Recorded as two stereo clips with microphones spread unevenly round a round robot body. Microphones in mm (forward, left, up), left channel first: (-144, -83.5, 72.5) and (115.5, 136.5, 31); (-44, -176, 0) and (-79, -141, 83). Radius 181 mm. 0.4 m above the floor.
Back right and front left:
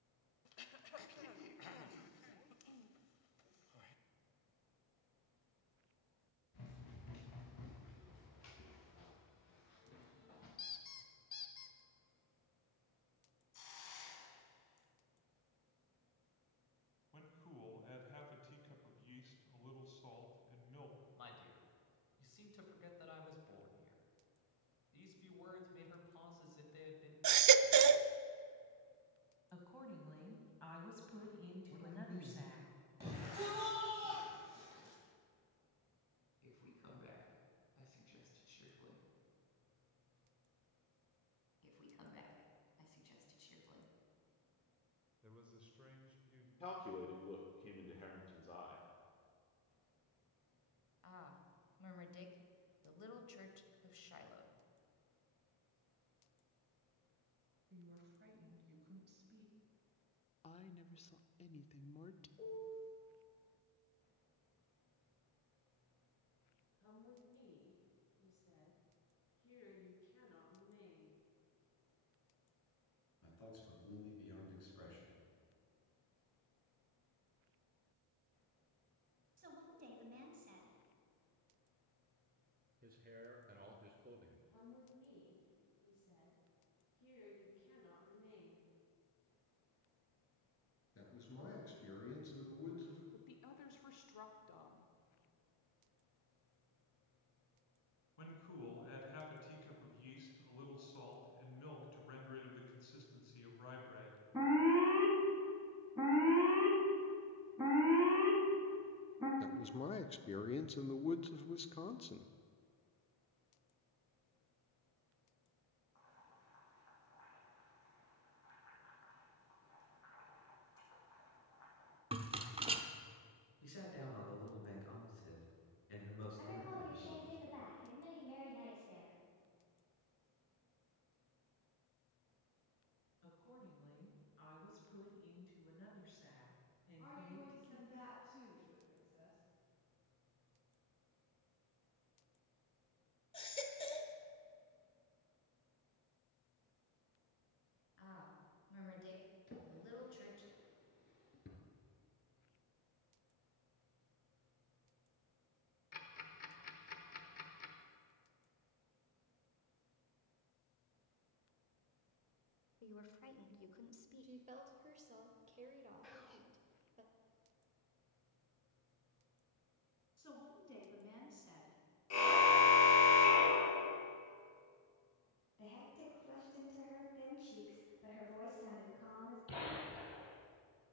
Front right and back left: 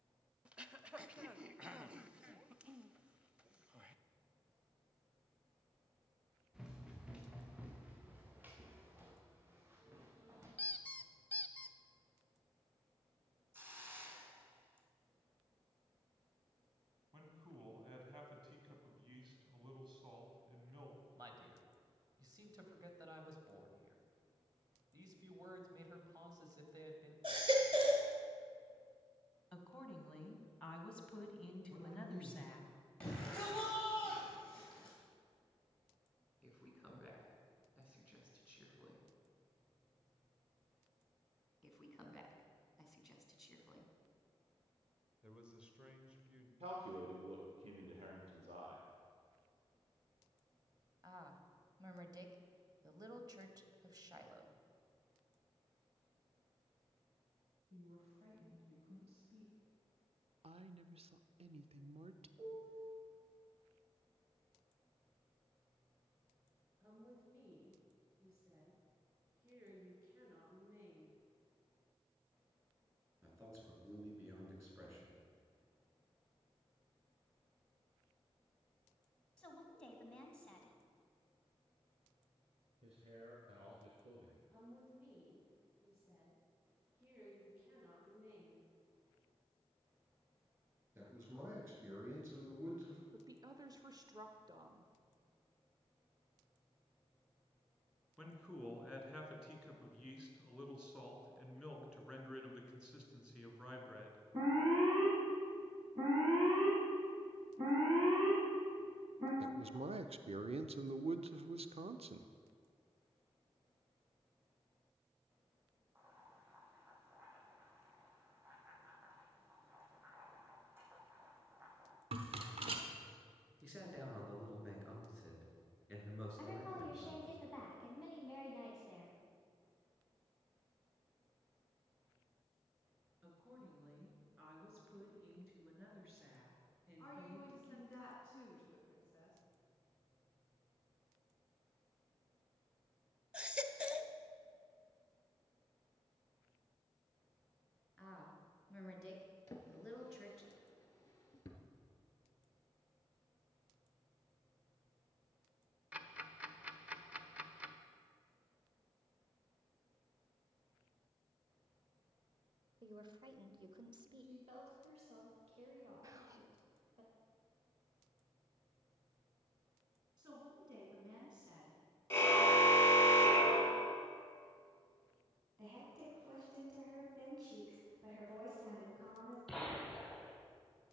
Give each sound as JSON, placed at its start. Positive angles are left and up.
{"t": 0.5, "sound": "throat clearing", "azimuth_deg": -135, "distance_m": 0.9}
{"t": 6.5, "sound": "running footsteps", "azimuth_deg": -155, "distance_m": 5.0}
{"t": 10.6, "sound": "a squeak", "azimuth_deg": -75, "distance_m": 1.0}
{"t": 13.5, "sound": "a hiss", "azimuth_deg": -165, "distance_m": 1.9}
{"t": 17.1, "sound": "a man speaking", "azimuth_deg": 145, "distance_m": 3.0}
{"t": 21.1, "sound": "a man speaking", "azimuth_deg": -170, "distance_m": 3.0}
{"t": 27.2, "sound": "a baby crying", "azimuth_deg": 60, "distance_m": 0.6}
{"t": 29.5, "sound": "a woman speaking", "azimuth_deg": -55, "distance_m": 3.5}
{"t": 31.7, "sound": "a man speaking", "azimuth_deg": 150, "distance_m": 2.5}
{"t": 33.0, "sound": "a shout", "azimuth_deg": -40, "distance_m": 4.0}
{"t": 36.4, "sound": "a woman speaking", "azimuth_deg": -135, "distance_m": 5.5}
{"t": 41.6, "sound": "a woman speaking", "azimuth_deg": -110, "distance_m": 4.0}
{"t": 45.2, "sound": "a man speaking", "azimuth_deg": -40, "distance_m": 1.9}
{"t": 46.6, "sound": "a man speaking", "azimuth_deg": 145, "distance_m": 1.7}
{"t": 51.0, "sound": "a woman speaking", "azimuth_deg": -175, "distance_m": 2.0}
{"t": 57.7, "sound": "a woman speaking", "azimuth_deg": 95, "distance_m": 2.0}
{"t": 60.4, "sound": "a woman speaking", "azimuth_deg": 160, "distance_m": 0.7}
{"t": 62.4, "sound": "a piano", "azimuth_deg": 155, "distance_m": 2.5}
{"t": 66.8, "sound": "a woman speaking", "azimuth_deg": 170, "distance_m": 6.5}
{"t": 73.2, "sound": "a man speaking", "azimuth_deg": -170, "distance_m": 7.0}
{"t": 79.4, "sound": "a woman speaking", "azimuth_deg": -25, "distance_m": 2.5}
{"t": 82.8, "sound": "a man speaking", "azimuth_deg": 95, "distance_m": 1.5}
{"t": 84.5, "sound": "a woman speaking", "azimuth_deg": -175, "distance_m": 7.0}
{"t": 91.0, "sound": "a man speaking", "azimuth_deg": 170, "distance_m": 6.5}
{"t": 93.1, "sound": "a woman speaking", "azimuth_deg": -140, "distance_m": 1.2}
{"t": 98.2, "sound": "a man speaking", "azimuth_deg": -130, "distance_m": 4.5}
{"t": 104.3, "sound": "an alarm", "azimuth_deg": 120, "distance_m": 3.5}
{"t": 109.4, "sound": "a man speaking", "azimuth_deg": 160, "distance_m": 0.7}
{"t": 116.0, "sound": "boiling", "azimuth_deg": 170, "distance_m": 6.5}
{"t": 122.1, "sound": "a rattle", "azimuth_deg": 80, "distance_m": 1.0}
{"t": 123.6, "sound": "a man speaking", "azimuth_deg": -160, "distance_m": 6.5}
{"t": 126.4, "sound": "a woman speaking", "azimuth_deg": -110, "distance_m": 4.0}
{"t": 133.2, "sound": "a woman speaking", "azimuth_deg": -165, "distance_m": 7.5}
{"t": 137.0, "sound": "a woman speaking", "azimuth_deg": -65, "distance_m": 5.0}
{"t": 143.3, "sound": "a baby crying", "azimuth_deg": -60, "distance_m": 1.2}
{"t": 148.0, "sound": "a woman speaking", "azimuth_deg": -120, "distance_m": 5.5}
{"t": 149.5, "sound": "a drawer", "azimuth_deg": -75, "distance_m": 2.5}
{"t": 155.9, "sound": "ticking", "azimuth_deg": -75, "distance_m": 1.3}
{"t": 162.8, "sound": "a woman speaking", "azimuth_deg": 180, "distance_m": 1.4}
{"t": 164.2, "sound": "a woman speaking", "azimuth_deg": 105, "distance_m": 1.6}
{"t": 166.0, "sound": "whispering", "azimuth_deg": -35, "distance_m": 1.4}
{"t": 170.2, "sound": "a woman speaking", "azimuth_deg": 140, "distance_m": 4.5}
{"t": 172.1, "sound": "a car horn", "azimuth_deg": -90, "distance_m": 4.0}
{"t": 175.6, "sound": "a woman speaking", "azimuth_deg": 170, "distance_m": 4.5}
{"t": 179.5, "sound": "a gunshot", "azimuth_deg": -135, "distance_m": 6.0}